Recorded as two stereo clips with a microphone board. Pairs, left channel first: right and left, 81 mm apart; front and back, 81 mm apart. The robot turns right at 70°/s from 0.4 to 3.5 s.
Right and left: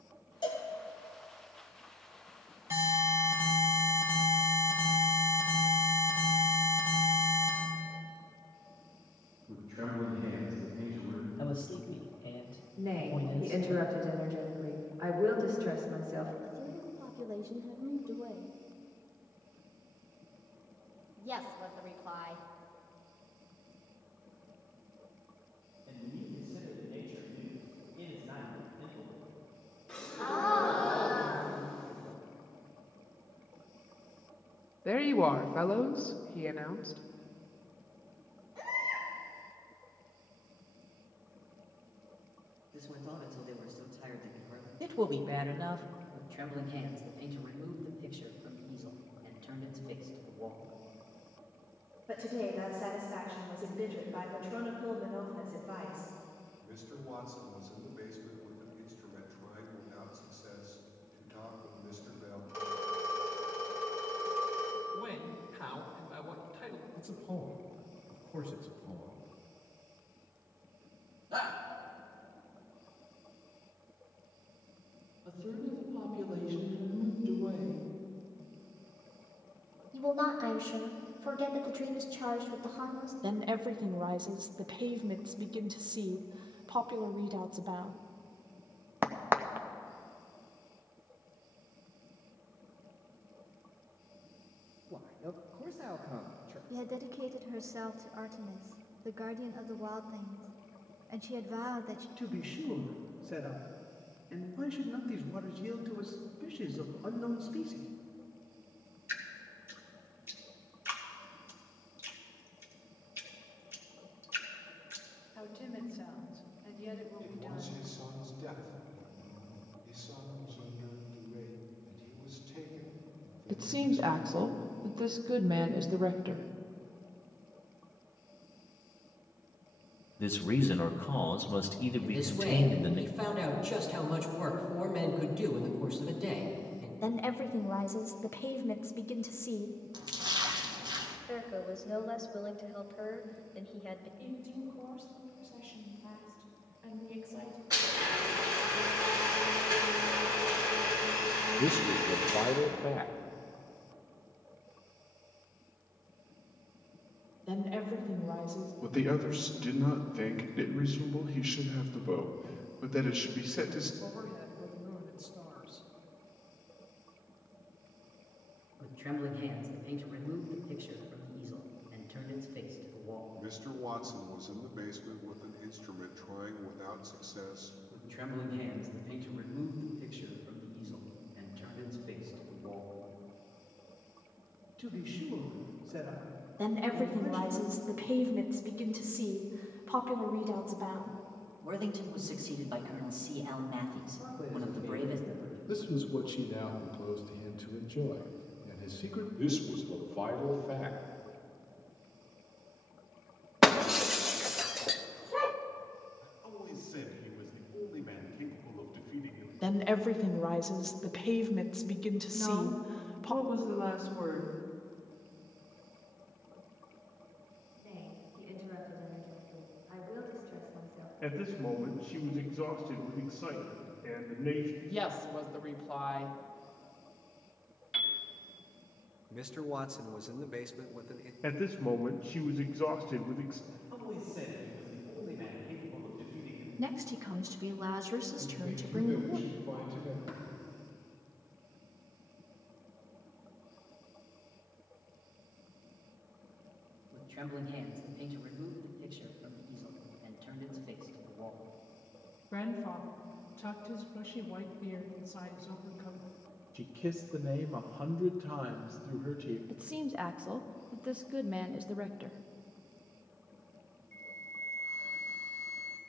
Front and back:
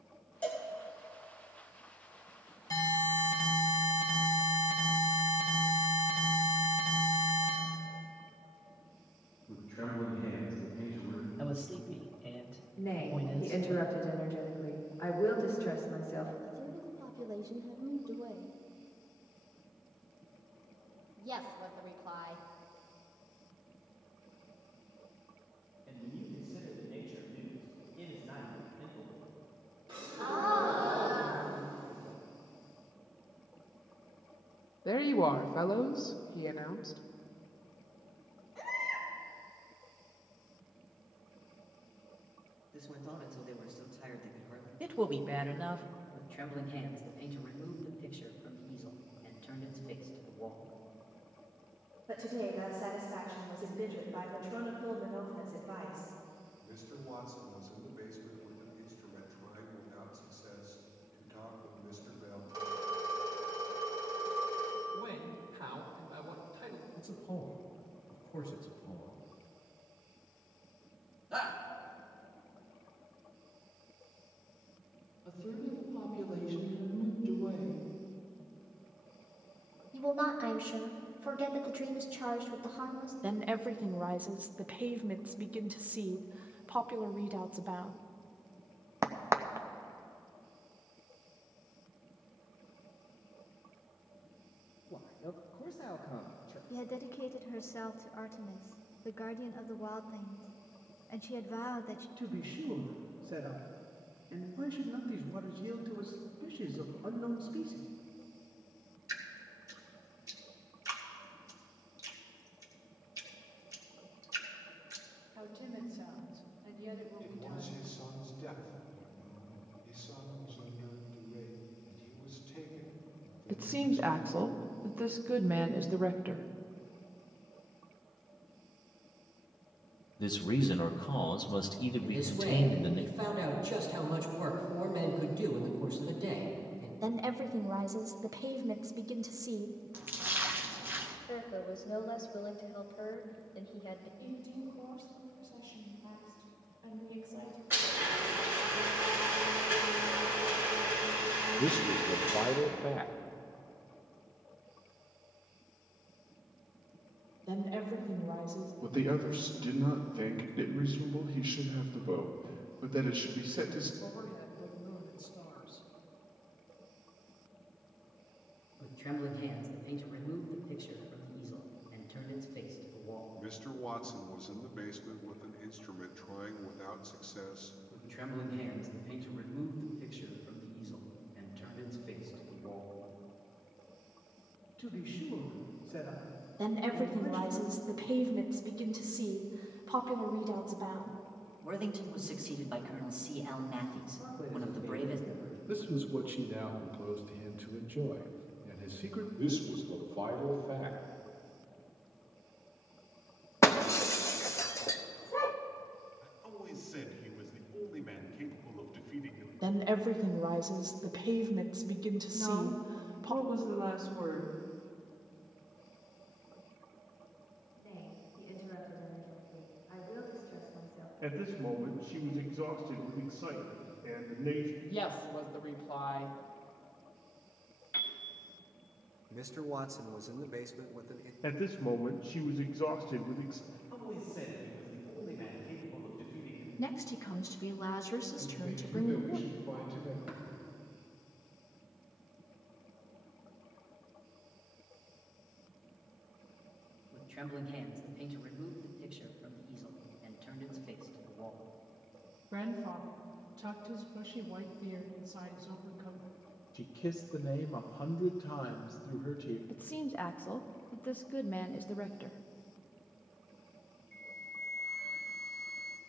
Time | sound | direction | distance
0.4 | a cowbell | 75° right | 2.5 m
2.7 | an alarm | 40° left | 5 m
9.5 | a man speaking | 75° left | 4.5 m
11.4 | a man speaking | 100° right | 1.2 m
12.8 | a woman speaking | 55° left | 3 m
16.4 | a woman speaking | 140° left | 1.2 m
21.2 | a woman speaking | 150° left | 1.3 m
25.9 | a man speaking | 100° left | 3 m
29.9 | a gasp | 170° right | 1.6 m
34.9 | a woman speaking | 20° right | 0.6 m
38.5 | a baby crying | 90° left | 4 m
42.7 | a man speaking | 105° left | 2.5 m
44.8 | a man speaking | 110° left | 0.8 m
46.1 | a man speaking | 70° left | 2 m
52.1 | a woman speaking | 150° left | 1.9 m
56.6 | a man speaking | 140° left | 5 m
62.5 | a phone ringing | 145° left | 4 m
64.9 | a man speaking | 160° left | 3 m
67.0 | a man speaking | 30° left | 2 m
71.3 | a shout | 100° left | 2.5 m
75.2 | a woman speaking | 85° left | 3 m
79.9 | a woman speaking | 115° left | 2 m
83.2 | a woman speaking | 110° left | 0.5 m
89.0 | a crack | 145° left | 0.5 m
94.9 | a man speaking | 30° left | 0.6 m
96.7 | a woman speaking | 50° left | 0.6 m
102.2 | a man speaking | 170° left | 1.5 m
109.1 | dripping | 145° left | 1.2 m
115.3 | a woman speaking | 165° right | 1.6 m
117.2 | a man speaking | 70° left | 3 m
123.5 | a woman speaking | 115° left | 0.7 m
130.2 | a man speaking | 30° right | 0.5 m
132.0 | a man speaking | 170° left | 2.5 m
137.0 | a woman speaking | 145° right | 0.7 m
139.9 | a splash | 115° left | 0.8 m
141.3 | a woman speaking | 10° right | 1.2 m
144.2 | a woman speaking | 155° left | 4 m
147.7 | a blender | 120° left | 4 m
151.6 | a man speaking | 60° right | 0.5 m
157.5 | a woman speaking | 155° left | 3 m
158.8 | a man speaking | 170° left | 1.4 m
164.0 | a woman speaking | 20° left | 1.7 m
168.8 | a man speaking | 35° left | 3 m
173.3 | a man speaking | 75° left | 1.0 m
177.9 | a man speaking | 90° left | 4.5 m
184.8 | a man speaking | 65° left | 2.5 m
186.6 | a woman speaking | 150° left | 1.4 m
191.6 | a man speaking | 105° left | 1.5 m
194.2 | a man speaking | 125° left | 5 m
195.7 | a man speaking | 115° right | 1.3 m
199.4 | a man speaking | 170° left | 2 m
203.6 | breaking glass | 5° left | 0.6 m
206.2 | a man speaking | 90° right | 1.6 m
209.6 | a woman speaking | 175° right | 0.7 m
212.3 | a woman speaking | 150° left | 1.7 m
217.8 | a woman speaking | 45° left | 4 m
221.2 | a man speaking | 175° right | 1.2 m
224.8 | a woman speaking | 10° right | 1.1 m
227.9 | a piano | 5° left | 1.2 m
229.3 | a man speaking | 165° left | 0.6 m
231.4 | a man speaking | 20° right | 0.5 m
233.7 | a man speaking | 55° left | 2.5 m
236.8 | a woman speaking | 45° left | 0.9 m
238.4 | a man speaking | 95° left | 3.5 m
240.3 | tapping | 110° left | 4 m
247.1 | a man speaking | 100° left | 1.7 m
252.5 | a woman speaking | 155° right | 1.0 m
256.7 | a man speaking | 40° left | 0.5 m
259.7 | a woman speaking | 35° left | 0.6 m
264.1 | a flute | 70° right | 1.0 m